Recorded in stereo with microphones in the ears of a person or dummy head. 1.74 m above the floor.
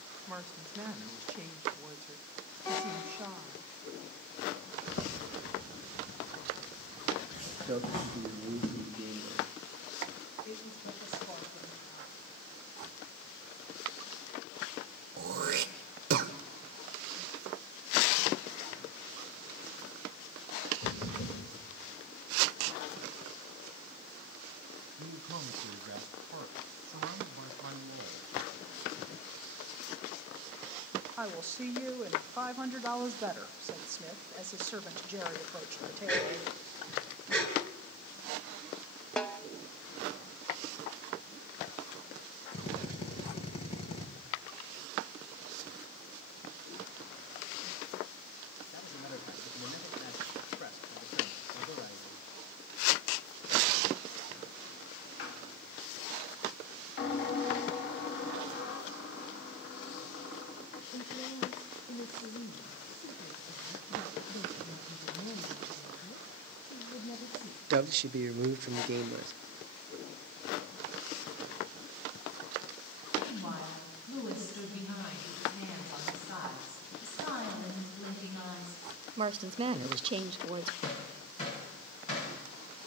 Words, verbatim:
Marcy's manner was changed towards her. She seemed shy. Felt to be a lazy gamer. It was like a sparkling New commissary grass park, surrounded by fine walls. I will see you in five hundred dollars better, said Smith, as his servant Jerry approached the table. Doves should be removed from the game list. Meanwhile, Louis stood behind with his hands on his sides, a smile in his blinking eyes. Marston's manner was changed towards her.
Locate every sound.
0.3 s a woman speaking: 10° right (ahead or behind), 1.1 m
2.6 s a piano: 25° left (ahead or behind), 2.5 m
4.9 s footsteps: 55° left (ahead or behind), 3.5 m; by 8.7 s 40° left (ahead or behind), 7 m
7.7 s a man speaking: 25° right (ahead or behind), 1.7 m
10.4 s a woman speaking: 35° left (ahead or behind), 3.5 m
15.2 s throat clearing: 60° right (ahead or behind), 1.2 m
20.8 s knocking: 60° left (ahead or behind), 8.5 m
25.0 s a man speaking: 75° right (ahead or behind), 0.9 m
31.2 s a woman speaking: 10° right (ahead or behind), 1.1 m
36.1 s a dog barking: 5° left (ahead or behind), 6 m
39.2 s a snare drum: 5° left (ahead or behind), 0.8 m
42.5 s a drill: 30° left (ahead or behind), 2 m
48.7 s a man speaking: 60° left (ahead or behind), 1.4 m
55.2 s a squeak: 65° left (ahead or behind), 3 m
60.9 s a woman speaking: 35° left (ahead or behind), 2.5 m
67.7 s a man speaking: 55° right (ahead or behind), 0.5 m
73.2 s a woman speaking: 85° left, 9.5 m
79.2 s a woman speaking: 30° right (ahead or behind), 0.7 m
80.8 s hammering: 35° left (ahead or behind), 7 m